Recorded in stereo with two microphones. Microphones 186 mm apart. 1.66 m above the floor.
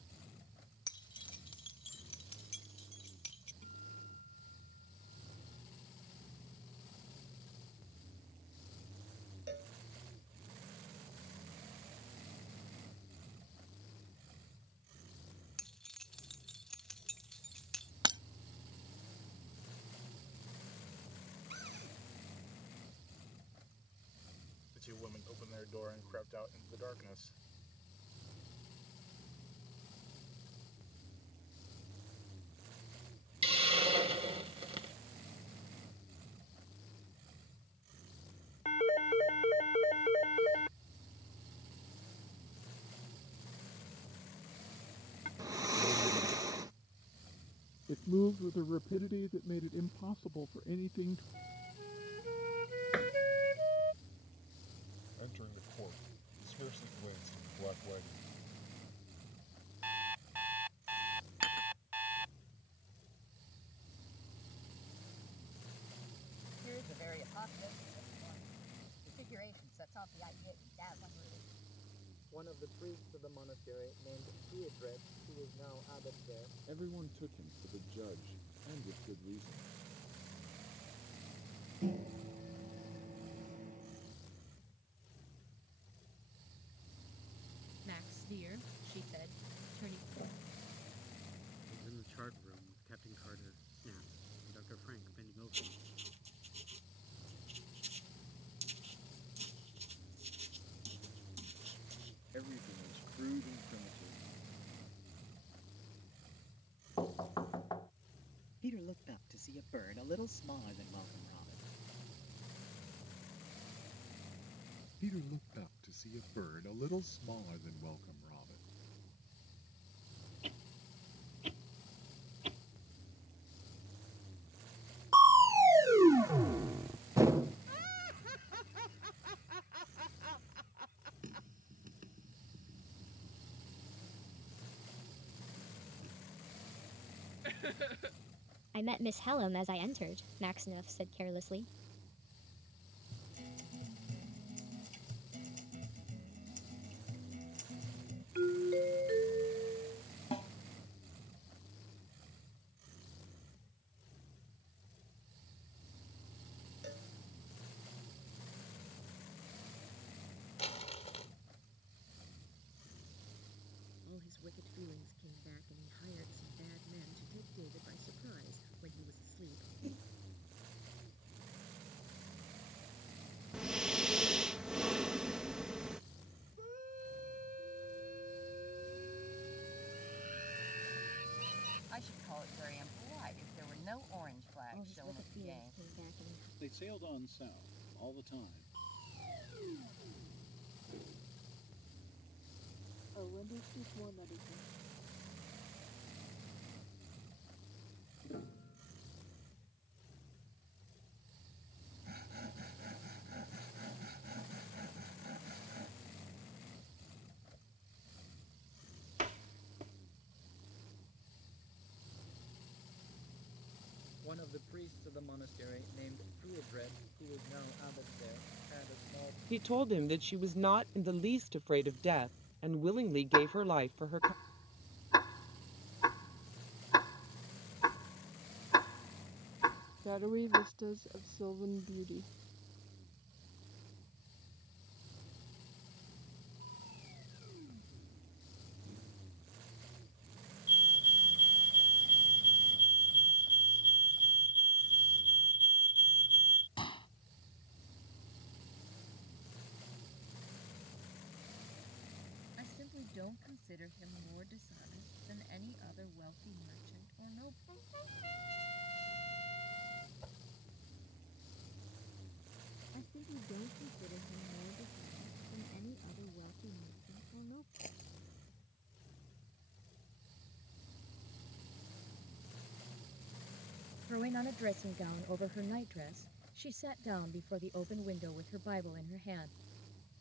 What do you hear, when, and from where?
0.9 s keys jangling: 20° left (ahead or behind); by 3.5 s 35° left (ahead or behind)
3.6 s a guitar: 40° right (ahead or behind)
9.5 s a cowbell: 70° right (ahead or behind)
15.6 s keys jangling: 5° left (ahead or behind)
18.0 s breaking glass: 25° right (ahead or behind)
21.5 s a cupboard door: 70° right (ahead or behind)
24.8 s a man speaking: 5° left (ahead or behind)
33.4 s a hiss: 30° right (ahead or behind)
38.6 s a phone ringing: 40° left (ahead or behind)
45.4 s snoring: 20° right (ahead or behind)
47.9 s a man speaking: 25° left (ahead or behind)
51.3 s a flute: 50° right (ahead or behind)
52.9 s a door slam: centre (ahead or behind)
55.2 s a man speaking: 40° left (ahead or behind)
59.8 s an alarm clock: 10° right (ahead or behind)
61.4 s dishes clattering: 30° right (ahead or behind)
66.6 s a woman speaking: 15° left (ahead or behind)
72.3 s a man speaking: 15° left (ahead or behind)
76.7 s a man speaking: 35° right (ahead or behind)
81.8 s a microwave: 45° right (ahead or behind)
87.8 s a woman speaking: 65° right (ahead or behind)
90.1 s a piano: 55° left (ahead or behind)
91.6 s a man speaking: centre (ahead or behind)
95.5 s writing: 35° right (ahead or behind)
102.3 s a man speaking: 70° right (ahead or behind)
107.0 s knocking: 25° left (ahead or behind)
108.6 s a man speaking: 55° left (ahead or behind)
115.0 s a man speaking: 70° left (ahead or behind)
120.4 s a whoosh: 40° right (ahead or behind)
125.1 s crushing: 15° right (ahead or behind)
127.7 s laughter: 50° right (ahead or behind)
131.2 s a running tap: 45° right (ahead or behind)
137.4 s laughter: 80° right
138.7 s a woman speaking: 35° right (ahead or behind)
143.1 s a guitar: 45° right (ahead or behind)
148.3 s a doorbell: 55° right (ahead or behind)
150.3 s a snare drum: 35° left (ahead or behind)
156.8 s a cowbell: 75° right (ahead or behind)
160.6 s crumpling: 35° left (ahead or behind)
164.1 s a woman speaking: 75° right (ahead or behind)
169.8 s a whoosh: 35° right (ahead or behind)
173.5 s breathing: 5° right (ahead or behind)
176.6 s a scream: 45° right (ahead or behind)
181.9 s a woman speaking: centre (ahead or behind)
184.7 s a woman speaking: 60° right (ahead or behind)
186.6 s a man speaking: 55° left (ahead or behind)
188.7 s crushing: 80° right
193.1 s a woman speaking: 30° left (ahead or behind)
198.2 s a piano: 70° left (ahead or behind)
202.0 s sawing: 60° right (ahead or behind)
207.5 s a whoosh: 40° left (ahead or behind)
209.2 s a door slam: 45° right (ahead or behind)
214.2 s a man speaking: 75° left (ahead or behind)
219.5 s a woman speaking: 35° right (ahead or behind)
223.3 s ticking: 20° left (ahead or behind)
230.1 s a woman speaking: 25° right (ahead or behind)
236.6 s crushing: 65° right (ahead or behind)
240.7 s a fire alarm: 10° right (ahead or behind)
246.8 s a gunshot: 25° left (ahead or behind)
252.6 s a woman speaking: 60° right (ahead or behind)
257.7 s a trumpet: 35° left (ahead or behind)
260.2 s a whoosh: centre (ahead or behind)
262.9 s a woman speaking: 45° left (ahead or behind)
267.7 s a dropped coin: 45° left (ahead or behind)
274.1 s a woman speaking: 60° right (ahead or behind)